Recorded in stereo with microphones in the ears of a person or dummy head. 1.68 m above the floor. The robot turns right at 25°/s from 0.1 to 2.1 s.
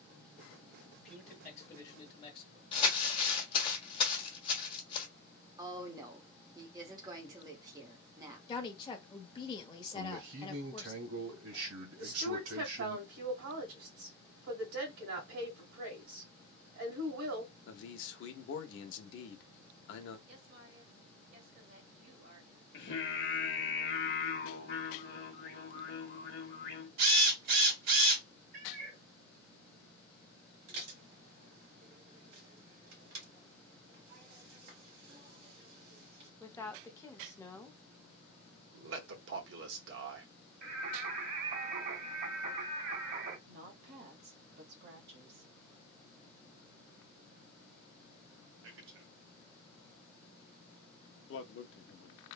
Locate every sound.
0.9 s a man speaking: 10° right (ahead or behind), 1.3 m; by 2.6 s 20° left (ahead or behind), 1.3 m
2.7 s crumpling: 20° left (ahead or behind), 1.2 m
5.6 s a woman speaking: 30° right (ahead or behind), 0.8 m
8.5 s a woman speaking: 20° left (ahead or behind), 0.7 m
9.9 s a man speaking: 60° right (ahead or behind), 1.4 m
12.0 s a woman speaking: 60° right (ahead or behind), 1.2 m
17.7 s a man speaking: 60° left (ahead or behind), 0.7 m
20.3 s a woman speaking: 65° right (ahead or behind), 1.5 m
22.7 s singing: 50° left (ahead or behind), 0.8 m
27.0 s a drill: 65° right (ahead or behind), 1.8 m
28.5 s a cat meowing: 55° right (ahead or behind), 1.9 m
30.7 s dishes clattering: 65° right (ahead or behind), 1.7 m
36.4 s a woman speaking: 10° left (ahead or behind), 0.7 m
38.7 s a man speaking: 65° right (ahead or behind), 1.0 m
40.6 s singing: 60° right (ahead or behind), 1.8 m
43.5 s a woman speaking: 65° right (ahead or behind), 1.1 m
48.6 s a man speaking: 85° right, 0.5 m
51.3 s a man speaking: 60° left (ahead or behind), 0.6 m